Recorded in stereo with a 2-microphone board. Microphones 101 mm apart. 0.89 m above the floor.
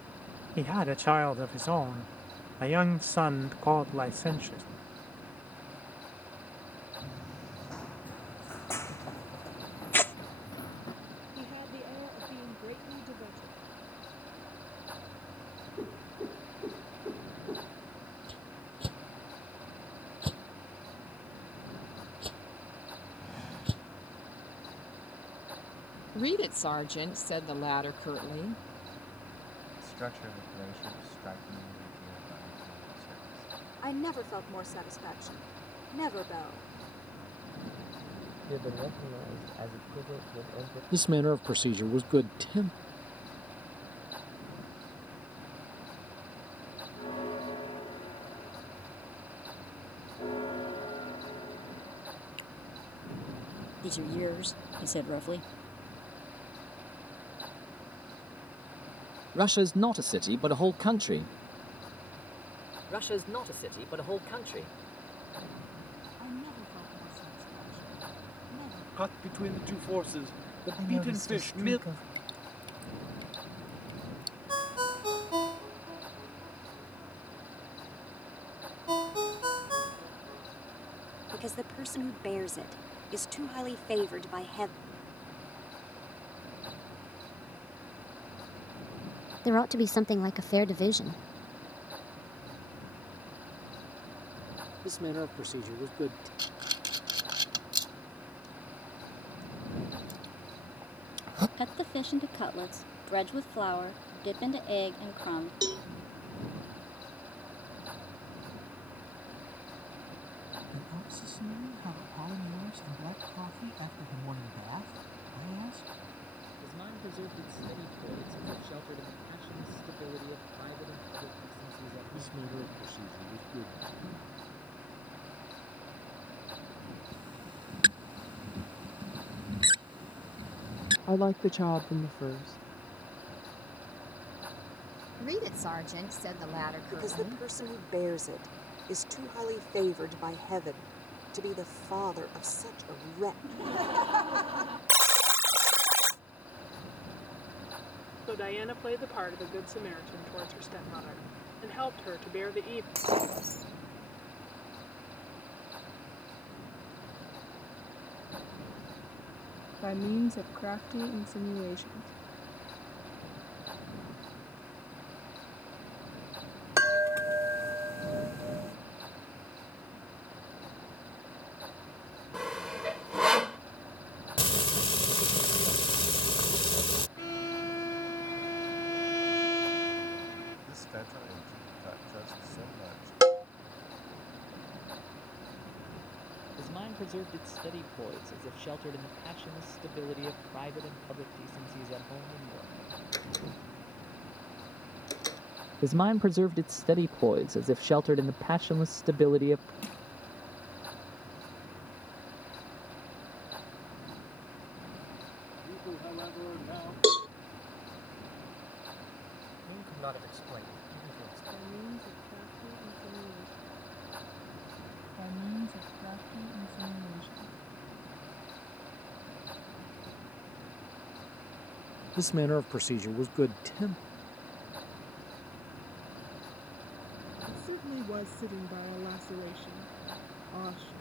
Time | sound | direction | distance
0.6 | a man speaking | 20° right (ahead or behind) | ?
7.0 | running footsteps | 10° right (ahead or behind) | ?
9.9 | tearing paper | 20° left (ahead or behind) | ?
11.4 | a woman speaking | 85° right | ?
15.8 | a whoosh | 15° right (ahead or behind) | ?
18.3 | a whoosh | 65° right (ahead or behind) | ?
23.0 | a whoosh | 5° left (ahead or behind) | ?
26.1 | a woman speaking | 65° left (ahead or behind) | ?
29.8 | a man speaking | centre (ahead or behind) | ?
33.8 | a woman speaking | 40° left (ahead or behind) | ?
38.5 | a man speaking | 50° right (ahead or behind) | ?
40.9 | a man speaking | 50° right (ahead or behind) | ?
47.0 | a bell | 70° left (ahead or behind) | ?
52.4 | a finger snap | 60° right (ahead or behind) | ?
53.8 | a woman speaking | 70° left (ahead or behind) | ?
59.4 | a man speaking | 45° right (ahead or behind) | ?
62.9 | a man speaking | 15° left (ahead or behind) | ?
66.2 | a woman speaking | 65° right (ahead or behind) | ?
69.0 | a man speaking | 15° right (ahead or behind) | ?
70.8 | a woman speaking | 35° right (ahead or behind) | ?
72.2 | dripping | 50° right (ahead or behind) | ?
74.5 | a ringtone | 50° right (ahead or behind) | ?
81.3 | a woman speaking | 5° left (ahead or behind) | ?
89.5 | a woman speaking | 35° left (ahead or behind) | ?
94.8 | a man speaking | 40° right (ahead or behind) | ?
96.4 | breathing | 50° right (ahead or behind) | ?
101.6 | a woman speaking | 70° left (ahead or behind) | ?
105.6 | a cowbell | 40° right (ahead or behind) | ?
110.7 | a man speaking | 60° right (ahead or behind) | ?
116.6 | a man speaking | 50° right (ahead or behind) | ?
122.1 | a man speaking | 45° right (ahead or behind) | ?
127.1 | a squeak | 55° right (ahead or behind) | ?
131.1 | a woman speaking | 40° left (ahead or behind) | ?
135.2 | a woman speaking | 35° right (ahead or behind) | ?
136.9 | a woman speaking | 35° right (ahead or behind) | ?
143.4 | laughter | 65° right (ahead or behind) | ?
144.9 | a buzzer | 25° right (ahead or behind) | ?
148.3 | a woman speaking | 10° left (ahead or behind) | ?
152.9 | breaking glass | 80° right | ?
159.8 | a woman speaking | 30° left (ahead or behind) | ?
166.8 | a chime | 30° right (ahead or behind) | ?
172.3 | sawing | 10° right (ahead or behind) | ?
174.4 | frying | 60° left (ahead or behind) | ?
177.2 | a violin | 35° left (ahead or behind) | ?
180.7 | a man speaking | 30° right (ahead or behind) | ?
183.2 | a cowbell | 35° right (ahead or behind) | ?
186.6 | a man speaking | 5° left (ahead or behind) | ?
193.1 | a door slam | 40° left (ahead or behind) | ?
195.8 | a man speaking | 40° right (ahead or behind) | ?
199.8 | crushing | 20° left (ahead or behind) | ?
205.7 | a man speaking | 45° left (ahead or behind) | ?
207.0 | a cowbell | 70° right (ahead or behind) | ?
209.7 | a man speaking | 40° right (ahead or behind) | ?
211.5 | a woman speaking | 45° right (ahead or behind) | ?
215.2 | a woman speaking | 55° right (ahead or behind) | ?
222.2 | a man speaking | 30° left (ahead or behind) | ?
227.5 | a woman speaking | 85° right | ?